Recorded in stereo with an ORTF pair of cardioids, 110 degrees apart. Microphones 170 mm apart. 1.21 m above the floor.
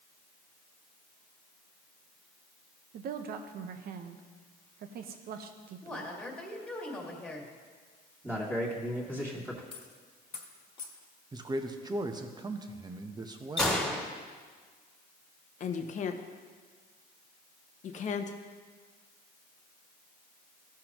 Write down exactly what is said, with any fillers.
The bill dropped from her hand. Her face flushed deeply. What on earth are you doing over here? Not a very convenient position for... His greatest joys have come to him in this way. And you can't... You can't...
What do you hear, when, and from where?
2.9 s a woman speaking: 60° right, 0.9 m
5.8 s a woman speaking: 5° left, 2 m
8.2 s a man speaking: 10° right, 2 m
9.7 s a dropped coin: 30° left, 1.6 m
11.3 s a man speaking: 25° right, 0.9 m
13.6 s a gunshot: 5° left, 2 m
15.6 s a woman speaking: 45° left, 0.9 m